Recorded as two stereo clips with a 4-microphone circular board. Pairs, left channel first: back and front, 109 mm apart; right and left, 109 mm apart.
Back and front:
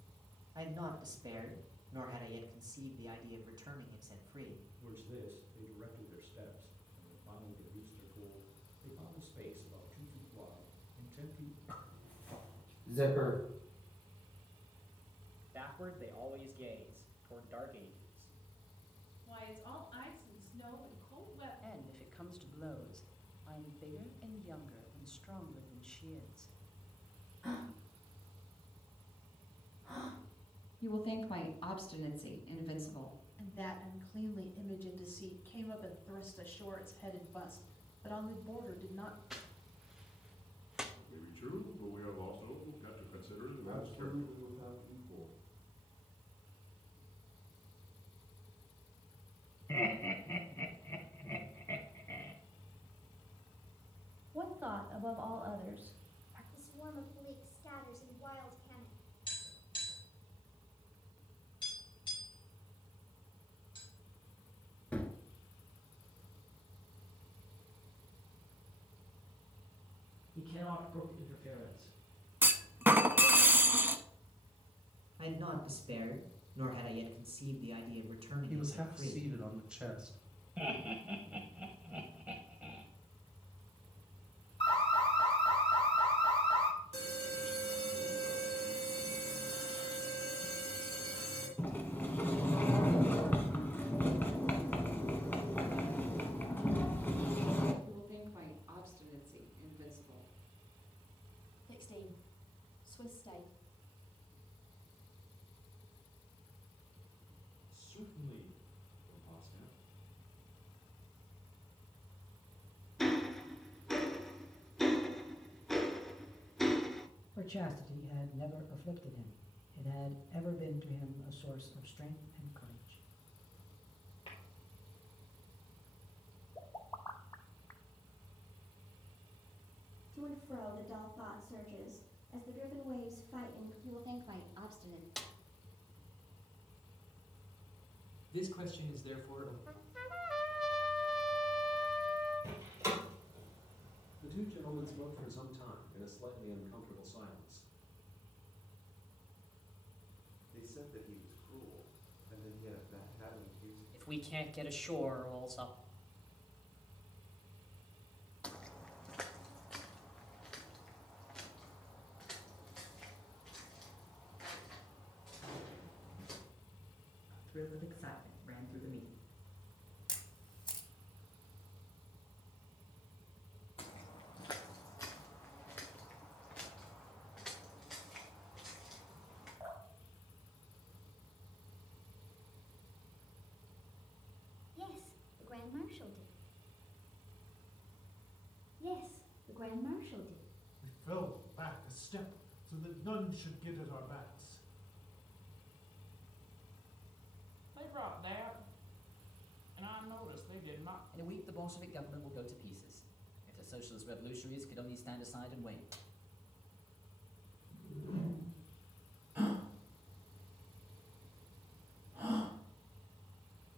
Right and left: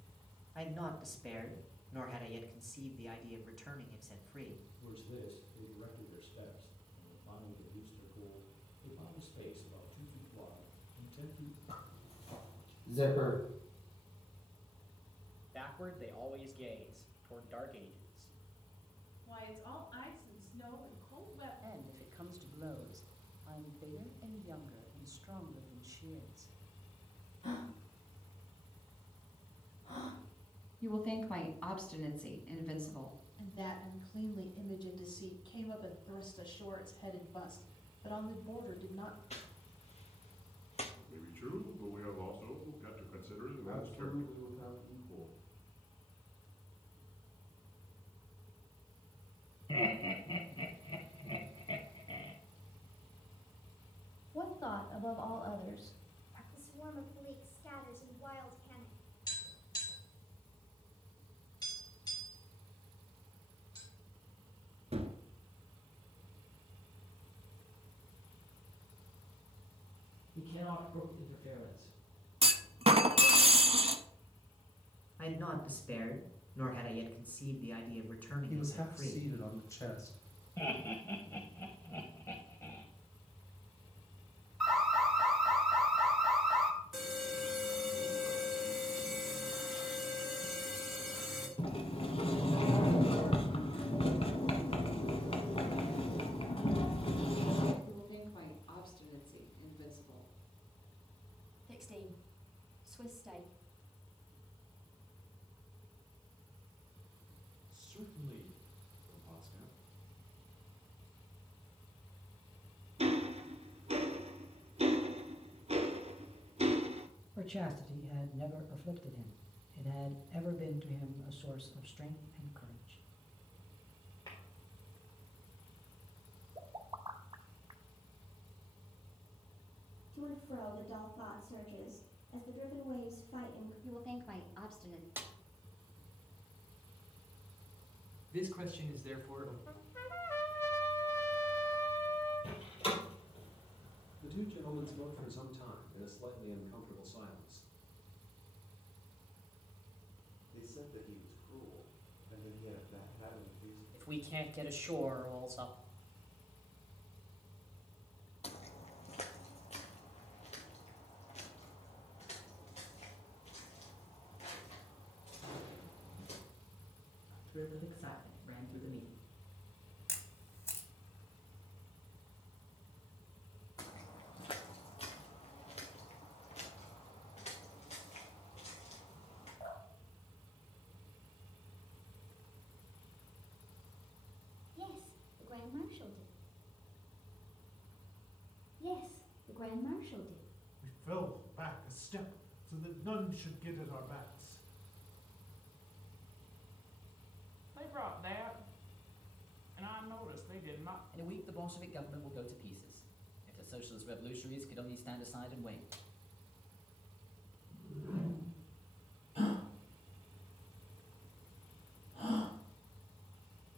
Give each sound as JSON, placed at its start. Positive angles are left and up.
{"t": 0.6, "sound": "a man speaking", "azimuth_deg": -5, "distance_m": 2.0}
{"t": 4.8, "sound": "a man speaking", "azimuth_deg": -70, "distance_m": 5.0}
{"t": 11.7, "sound": "a zipper", "azimuth_deg": -105, "distance_m": 5.5}
{"t": 15.5, "sound": "a man speaking", "azimuth_deg": 0, "distance_m": 1.0}
{"t": 19.2, "sound": "a woman speaking", "azimuth_deg": -140, "distance_m": 4.5}
{"t": 21.6, "sound": "a woman speaking", "azimuth_deg": 105, "distance_m": 1.1}
{"t": 27.4, "sound": "a gasp", "azimuth_deg": -90, "distance_m": 4.5}
{"t": 30.8, "sound": "a woman speaking", "azimuth_deg": -165, "distance_m": 2.5}
{"t": 33.4, "sound": "a woman speaking", "azimuth_deg": -115, "distance_m": 2.5}
{"t": 39.3, "sound": "footsteps", "azimuth_deg": -85, "distance_m": 2.5}
{"t": 41.0, "sound": "a man speaking", "azimuth_deg": -155, "distance_m": 3.0}
{"t": 43.6, "sound": "a man speaking", "azimuth_deg": -30, "distance_m": 2.5}
{"t": 49.7, "sound": "laughter", "azimuth_deg": -120, "distance_m": 1.7}
{"t": 54.3, "sound": "a woman speaking", "azimuth_deg": -60, "distance_m": 1.2}
{"t": 56.5, "sound": "a woman speaking", "azimuth_deg": -145, "distance_m": 1.2}
{"t": 59.3, "sound": "tapping", "azimuth_deg": -140, "distance_m": 5.0}
{"t": 64.9, "sound": "a gunshot", "azimuth_deg": 105, "distance_m": 0.7}
{"t": 70.3, "sound": "a woman speaking", "azimuth_deg": -100, "distance_m": 3.5}
{"t": 72.4, "sound": "a clunk", "azimuth_deg": 70, "distance_m": 0.6}
{"t": 75.2, "sound": "a man speaking", "azimuth_deg": -15, "distance_m": 2.5}
{"t": 78.5, "sound": "a man speaking", "azimuth_deg": -70, "distance_m": 1.5}
{"t": 80.6, "sound": "laughter", "azimuth_deg": -60, "distance_m": 1.3}
{"t": 84.6, "sound": "an alarm", "azimuth_deg": 180, "distance_m": 1.8}
{"t": 86.9, "sound": "an alarm", "azimuth_deg": 175, "distance_m": 2.5}
{"t": 91.6, "sound": "a sliding door", "azimuth_deg": -110, "distance_m": 1.2}
{"t": 97.8, "sound": "a woman speaking", "azimuth_deg": -60, "distance_m": 3.0}
{"t": 101.7, "sound": "a woman speaking", "azimuth_deg": 175, "distance_m": 2.0}
{"t": 107.7, "sound": "a man speaking", "azimuth_deg": 170, "distance_m": 2.5}
{"t": 113.0, "sound": "ticking", "azimuth_deg": 95, "distance_m": 0.7}
{"t": 117.4, "sound": "a man speaking", "azimuth_deg": -175, "distance_m": 1.2}
{"t": 124.3, "sound": "tapping", "azimuth_deg": -145, "distance_m": 4.0}
{"t": 126.5, "sound": "a pop", "azimuth_deg": 130, "distance_m": 0.7}
{"t": 130.1, "sound": "a woman speaking", "azimuth_deg": -85, "distance_m": 6.0}
{"t": 133.8, "sound": "a woman speaking", "azimuth_deg": -10, "distance_m": 1.6}
{"t": 135.2, "sound": "a snare drum", "azimuth_deg": 95, "distance_m": 1.0}
{"t": 138.3, "sound": "a man speaking", "azimuth_deg": 160, "distance_m": 2.0}
{"t": 139.7, "sound": "a trumpet", "azimuth_deg": -80, "distance_m": 1.0}
{"t": 142.4, "sound": "a door slam", "azimuth_deg": -65, "distance_m": 3.5}
{"t": 144.2, "sound": "a man speaking", "azimuth_deg": -120, "distance_m": 5.0}
{"t": 150.5, "sound": "a man speaking", "azimuth_deg": -110, "distance_m": 3.0}
{"t": 153.9, "sound": "a man speaking", "azimuth_deg": 100, "distance_m": 1.2}
{"t": 158.4, "sound": "footsteps", "azimuth_deg": -100, "distance_m": 0.6}
{"t": 165.4, "sound": "a gunshot", "azimuth_deg": -115, "distance_m": 4.5}
{"t": 167.3, "sound": "a man speaking", "azimuth_deg": -125, "distance_m": 4.5}
{"t": 170.1, "sound": "a camera shutter", "azimuth_deg": -150, "distance_m": 1.3}
{"t": 173.8, "sound": "footsteps", "azimuth_deg": -145, "distance_m": 1.5}
{"t": 179.6, "sound": "dripping", "azimuth_deg": -70, "distance_m": 4.5}
{"t": 184.8, "sound": "a woman speaking", "azimuth_deg": 95, "distance_m": 1.3}
{"t": 188.8, "sound": "a woman speaking", "azimuth_deg": -55, "distance_m": 1.4}
{"t": 190.8, "sound": "a man speaking", "azimuth_deg": -155, "distance_m": 2.5}
{"t": 197.8, "sound": "a woman speaking", "azimuth_deg": 35, "distance_m": 1.7}
{"t": 201.1, "sound": "a man speaking", "azimuth_deg": -145, "distance_m": 1.5}
{"t": 205.9, "sound": "a snare drum", "azimuth_deg": 40, "distance_m": 1.1}
{"t": 207.7, "sound": "a whoosh", "azimuth_deg": 160, "distance_m": 1.7}
{"t": 209.3, "sound": "a gasp", "azimuth_deg": -75, "distance_m": 5.0}